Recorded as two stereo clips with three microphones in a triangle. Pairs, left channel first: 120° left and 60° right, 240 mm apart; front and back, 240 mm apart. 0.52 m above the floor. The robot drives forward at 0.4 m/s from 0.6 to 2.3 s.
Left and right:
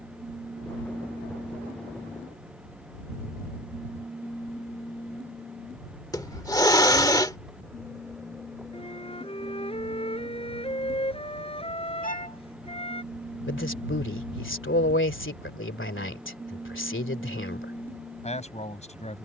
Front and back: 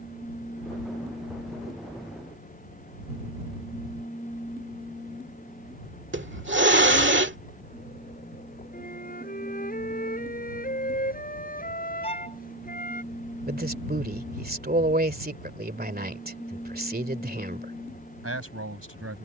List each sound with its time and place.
6.1 s a hiss: 170° right
8.7 s a flute: 55° left
12.0 s a violin: 65° left
13.5 s a man speaking: 140° left
18.2 s a man speaking: straight behind